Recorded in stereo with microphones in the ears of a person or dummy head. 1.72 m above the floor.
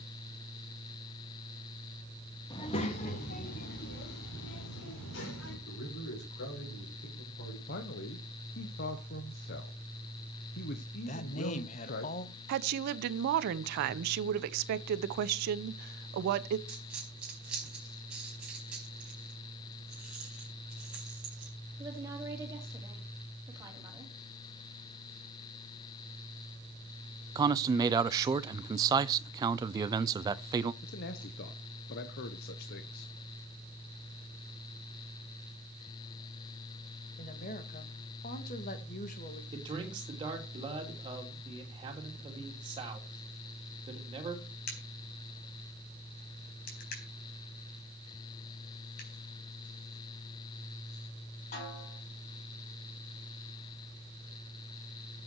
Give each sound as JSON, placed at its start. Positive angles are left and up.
{"t": 2.5, "sound": "a child speaking", "side_deg": 25, "distance_m": 1.8}
{"t": 5.7, "sound": "a man speaking", "side_deg": 60, "distance_m": 4.5}
{"t": 7.7, "sound": "a man speaking", "side_deg": 55, "distance_m": 1.2}
{"t": 11.1, "sound": "a man speaking", "side_deg": 40, "distance_m": 0.9}
{"t": 12.5, "sound": "a woman speaking", "side_deg": -55, "distance_m": 0.9}
{"t": 16.7, "sound": "a dropped coin", "side_deg": -5, "distance_m": 4.0}
{"t": 21.8, "sound": "a woman speaking", "side_deg": -20, "distance_m": 3.5}
{"t": 27.4, "sound": "a man speaking", "side_deg": -20, "distance_m": 0.7}
{"t": 30.8, "sound": "a man speaking", "side_deg": 40, "distance_m": 0.7}
{"t": 37.2, "sound": "a woman speaking", "side_deg": 45, "distance_m": 1.8}
{"t": 39.5, "sound": "a man speaking", "side_deg": -30, "distance_m": 3.0}
{"t": 44.7, "sound": "a crack", "side_deg": 55, "distance_m": 4.5}
{"t": 51.5, "sound": "a snare drum", "side_deg": 45, "distance_m": 6.5}